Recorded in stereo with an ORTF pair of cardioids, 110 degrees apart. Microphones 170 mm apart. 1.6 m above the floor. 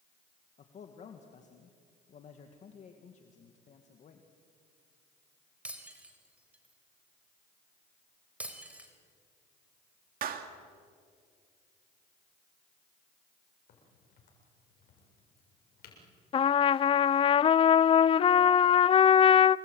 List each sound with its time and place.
0.6 s a man speaking: 45° left, 2.5 m
5.7 s breaking glass: 5° right, 4 m
10.2 s a clap: 60° right, 2.5 m
13.7 s a crack: 60° left, 7 m
16.3 s a trumpet: 35° left, 0.5 m